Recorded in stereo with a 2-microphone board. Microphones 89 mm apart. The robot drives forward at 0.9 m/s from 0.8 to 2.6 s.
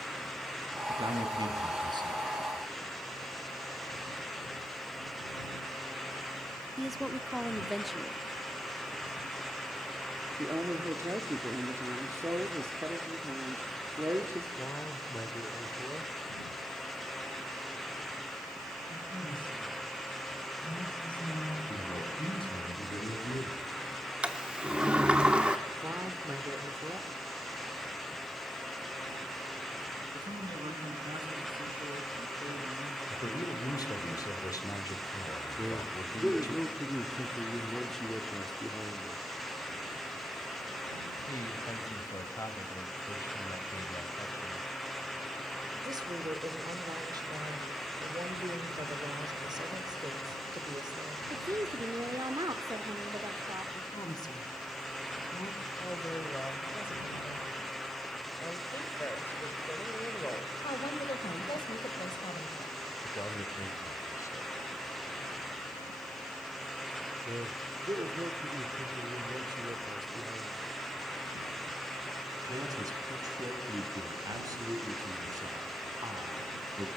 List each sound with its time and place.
0.9 s a man speaking: 50° right (ahead or behind), 4.5 m; by 2.2 s 60° right (ahead or behind), 3.5 m
6.8 s a woman speaking: centre (ahead or behind), 0.6 m
10.4 s a woman speaking: 30° right (ahead or behind), 1.4 m
14.6 s a man speaking: 25° left (ahead or behind), 1.6 m
18.9 s a woman speaking: 65° left (ahead or behind), 7.5 m
21.7 s a man speaking: 80° left, 6.5 m
24.2 s a sliding door: 10° right (ahead or behind), 1.4 m
25.8 s a man speaking: 30° right (ahead or behind), 1.5 m
30.1 s a man speaking: 65° right (ahead or behind), 5.5 m
33.1 s a man speaking: 45° left (ahead or behind), 2.5 m
35.6 s a man speaking: 5° left (ahead or behind), 1.4 m
41.3 s a man speaking: 40° left (ahead or behind), 2.5 m
45.8 s a woman speaking: 55° right (ahead or behind), 2 m
51.3 s a woman speaking: 50° right (ahead or behind), 1.1 m
53.7 s a woman speaking: 50° left (ahead or behind), 1.5 m
55.8 s a woman speaking: 20° left (ahead or behind), 1.9 m
60.6 s a woman speaking: 70° left (ahead or behind), 2 m
63.0 s a man speaking: 35° left (ahead or behind), 1.4 m
67.2 s a man speaking: 55° right (ahead or behind), 1.4 m
72.4 s a man speaking: 45° right (ahead or behind), 5.5 m